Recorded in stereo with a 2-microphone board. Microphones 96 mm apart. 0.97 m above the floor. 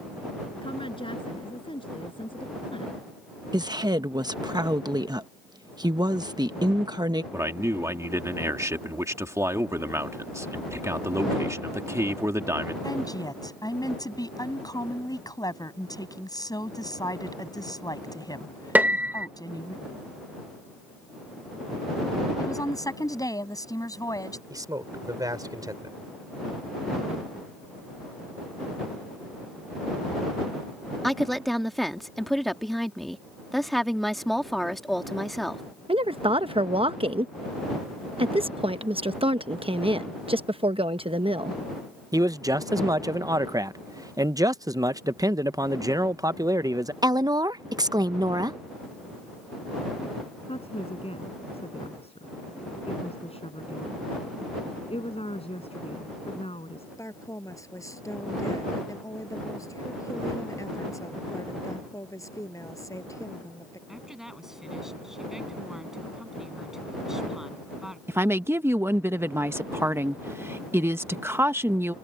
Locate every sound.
0.6 s a woman speaking: 60° left (ahead or behind)
3.5 s a woman speaking: 45° right (ahead or behind)
7.3 s a man speaking: 30° right (ahead or behind)
12.8 s a woman speaking: 40° left (ahead or behind)
18.8 s a piano: 15° right (ahead or behind)
22.4 s a woman speaking: 35° left (ahead or behind)
24.5 s a man speaking: 40° right (ahead or behind)
31.0 s a woman speaking: centre (ahead or behind)
35.9 s a woman speaking: 65° right (ahead or behind)
42.1 s a man speaking: 35° right (ahead or behind)
47.0 s a woman speaking: 40° right (ahead or behind)
50.5 s a woman speaking: 80° left
57.0 s a woman speaking: 30° left (ahead or behind)
63.9 s a woman speaking: 5° right (ahead or behind)
68.1 s a woman speaking: 25° right (ahead or behind)